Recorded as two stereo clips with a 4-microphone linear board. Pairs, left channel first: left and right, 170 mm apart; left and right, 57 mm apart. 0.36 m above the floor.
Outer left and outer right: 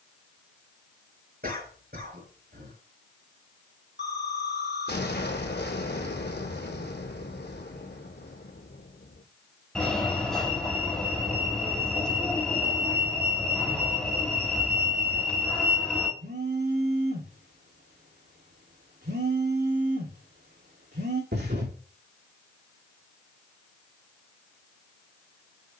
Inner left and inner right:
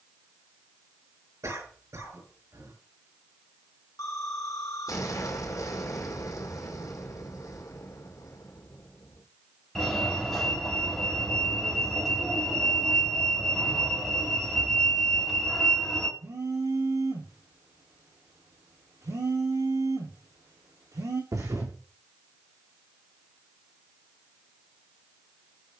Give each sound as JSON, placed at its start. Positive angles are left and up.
{"t": 1.4, "sound": "a cough", "side_deg": -65, "distance_m": 7.0}
{"t": 4.0, "sound": "an explosion", "side_deg": 85, "distance_m": 2.5}
{"t": 9.8, "sound": "a fire alarm", "side_deg": 0, "distance_m": 3.5}
{"t": 16.2, "sound": "a phone buzzing", "side_deg": -80, "distance_m": 5.5}
{"t": 21.3, "sound": "a thud", "side_deg": -80, "distance_m": 4.5}